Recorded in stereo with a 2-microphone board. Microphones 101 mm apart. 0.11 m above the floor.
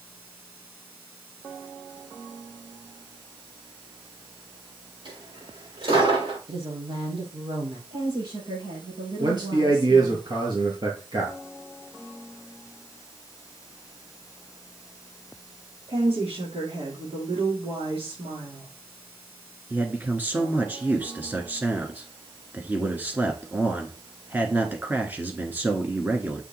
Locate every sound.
5.0 s a dropped coin: 55° right (ahead or behind), 4.5 m
6.5 s a woman speaking: 55° right (ahead or behind), 3.5 m
7.9 s a woman speaking: 60° right (ahead or behind), 5 m
9.2 s a man speaking: 45° right (ahead or behind), 2.5 m
15.9 s a woman speaking: 70° right (ahead or behind), 4 m
19.7 s a man speaking: 20° right (ahead or behind), 1.1 m